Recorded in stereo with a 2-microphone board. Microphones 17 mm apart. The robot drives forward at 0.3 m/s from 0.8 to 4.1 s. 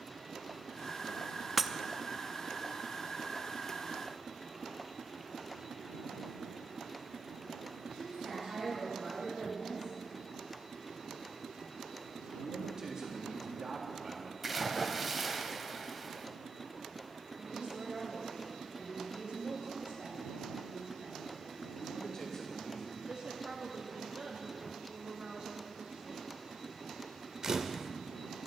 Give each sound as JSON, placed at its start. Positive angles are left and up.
{"t": 1.6, "sound": "breaking glass", "side_deg": -10, "distance_m": 0.6}
{"t": 7.9, "sound": "a woman speaking", "side_deg": -60, "distance_m": 6.5}
{"t": 12.4, "sound": "a man speaking", "side_deg": -35, "distance_m": 1.8}
{"t": 14.4, "sound": "a splash", "side_deg": -5, "distance_m": 1.2}
{"t": 17.4, "sound": "a woman speaking", "side_deg": -75, "distance_m": 4.5}
{"t": 21.7, "sound": "a man speaking", "side_deg": 15, "distance_m": 2.5}
{"t": 23.1, "sound": "a woman speaking", "side_deg": -55, "distance_m": 1.6}
{"t": 27.4, "sound": "a camera shutter", "side_deg": -35, "distance_m": 0.9}